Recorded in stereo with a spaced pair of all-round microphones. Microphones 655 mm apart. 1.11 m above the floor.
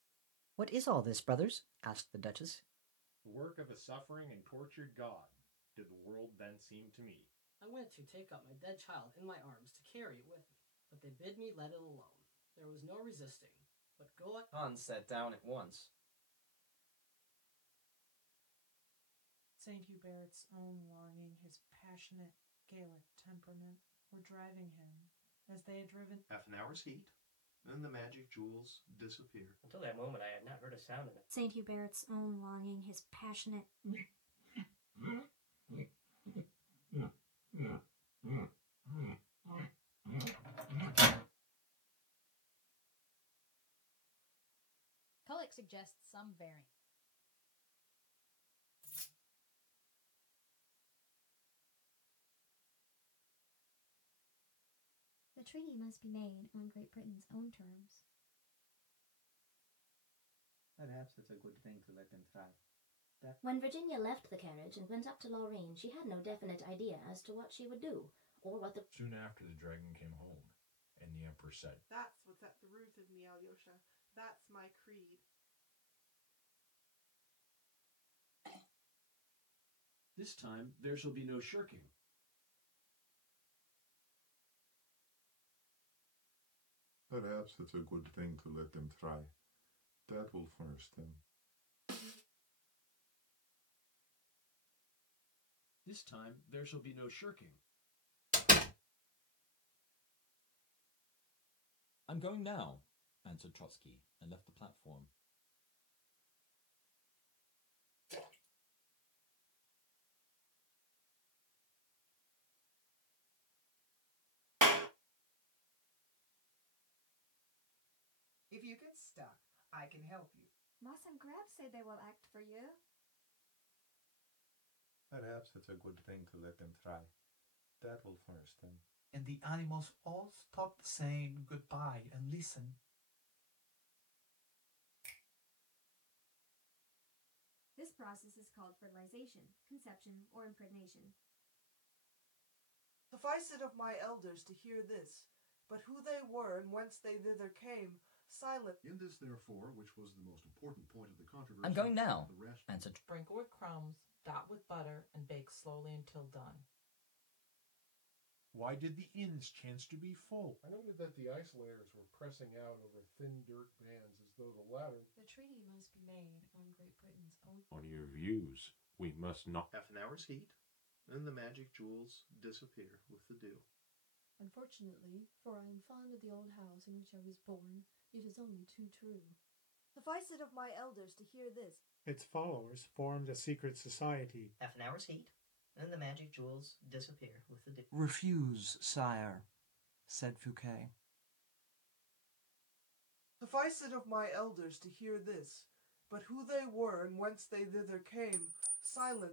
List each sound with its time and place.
0.6 s a man speaking: 90° right, 0.6 m
3.2 s a man speaking: 45° right (ahead or behind), 0.7 m
7.6 s a man speaking: 20° right (ahead or behind), 1.5 m
14.5 s a man speaking: 80° right, 1.3 m
19.6 s a woman speaking: 60° right (ahead or behind), 1.1 m
26.3 s a man speaking: 20° right (ahead or behind), 1.8 m
29.6 s a man speaking: 70° right (ahead or behind), 1.5 m
31.3 s a woman speaking: 30° right (ahead or behind), 0.6 m
33.8 s a squeak: 10° right (ahead or behind), 1.8 m
40.2 s a microwave: 50° right (ahead or behind), 1.2 m
45.3 s a woman speaking: 10° left (ahead or behind), 0.6 m
48.8 s keys jangling: 15° right (ahead or behind), 1.7 m
55.4 s a woman speaking: 40° left (ahead or behind), 0.6 m
60.8 s a man speaking: 45° right (ahead or behind), 1.3 m
63.4 s a woman speaking: 15° right (ahead or behind), 1.2 m
68.9 s a man speaking: 50° right (ahead or behind), 1.7 m
71.9 s a woman speaking: 20° right (ahead or behind), 1.7 m
78.5 s a clink: 55° right (ahead or behind), 1.1 m
80.2 s a man speaking: 40° right (ahead or behind), 1.3 m
87.1 s a man speaking: 35° right (ahead or behind), 1.1 m
91.9 s a snare drum: 25° right (ahead or behind), 0.6 m
95.9 s a man speaking: 30° left (ahead or behind), 0.7 m
98.3 s a door slam: 15° right (ahead or behind), 1.3 m
102.1 s a man speaking: 10° left (ahead or behind), 0.6 m
108.1 s a splash: 45° right (ahead or behind), 1.6 m
114.6 s a clap: 30° right (ahead or behind), 0.9 m
118.5 s a woman speaking: 65° right (ahead or behind), 2 m
120.8 s a woman speaking: 5° right (ahead or behind), 1.5 m
125.1 s a man speaking: 50° right (ahead or behind), 1.0 m
129.1 s a man speaking: 25° right (ahead or behind), 1.8 m
135.0 s a finger snap: 70° right (ahead or behind), 0.9 m
137.8 s a woman speaking: 10° right (ahead or behind), 1.6 m
143.1 s a woman speaking: 75° right (ahead or behind), 1.1 m
148.8 s a man speaking: 20° right (ahead or behind), 2 m
151.6 s a man speaking: 75° left (ahead or behind), 0.7 m
153.1 s a woman speaking: 50° right (ahead or behind), 1.7 m
158.5 s a man speaking: 50° right (ahead or behind), 0.6 m
160.6 s a man speaking: 65° right (ahead or behind), 1.0 m
165.2 s a woman speaking: 70° right (ahead or behind), 1.8 m
167.7 s a man speaking: 5° left (ahead or behind), 0.9 m
169.7 s a man speaking: 20° right (ahead or behind), 1.1 m
174.4 s a woman speaking: 60° right (ahead or behind), 0.9 m
180.0 s a woman speaking: 10° left (ahead or behind), 0.5 m
182.1 s a man speaking: 15° left (ahead or behind), 0.7 m
184.6 s a man speaking: 70° right (ahead or behind), 1.7 m
187.9 s a woman speaking: 50° right (ahead or behind), 0.5 m
193.4 s a woman speaking: 65° right (ahead or behind), 1.3 m
198.3 s a clink: 50° right (ahead or behind), 0.9 m